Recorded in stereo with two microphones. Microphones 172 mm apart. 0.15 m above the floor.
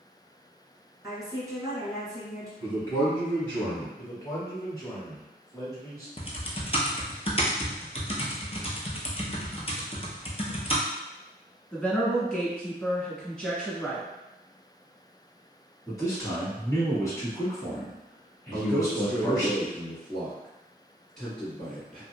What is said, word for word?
I received your letter announcing your... With a pledge of enjoyment. With a pledge of enjoyment. Pledge means... The venerable gatekeeper had conjectured right. But this time, Numa was too quick for him, and he was left partially in the flock, tempted by a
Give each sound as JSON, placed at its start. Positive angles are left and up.
{"t": 1.0, "sound": "a woman speaking", "side_deg": -20, "distance_m": 1.3}
{"t": 2.6, "sound": "a man speaking", "side_deg": 15, "distance_m": 1.7}
{"t": 4.0, "sound": "a man speaking", "side_deg": 20, "distance_m": 1.7}
{"t": 6.2, "sound": "typing on a keyboard", "side_deg": 35, "distance_m": 0.6}
{"t": 11.7, "sound": "a woman speaking", "side_deg": 10, "distance_m": 1.1}
{"t": 15.9, "sound": "a man speaking", "side_deg": 20, "distance_m": 1.5}
{"t": 18.5, "sound": "a man speaking", "side_deg": 5, "distance_m": 1.6}